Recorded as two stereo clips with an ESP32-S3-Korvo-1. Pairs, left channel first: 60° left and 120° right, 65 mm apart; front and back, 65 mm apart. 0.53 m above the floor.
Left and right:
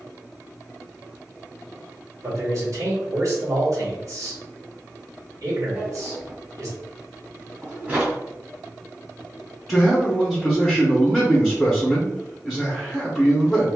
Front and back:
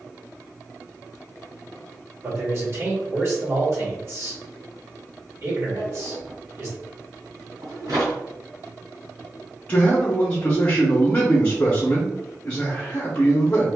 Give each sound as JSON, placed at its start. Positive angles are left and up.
{"t": 2.2, "sound": "a man speaking", "azimuth_deg": -140, "distance_m": 1.7}
{"t": 5.8, "sound": "a drawer", "azimuth_deg": 170, "distance_m": 1.6}
{"t": 9.7, "sound": "a man speaking", "azimuth_deg": -30, "distance_m": 0.8}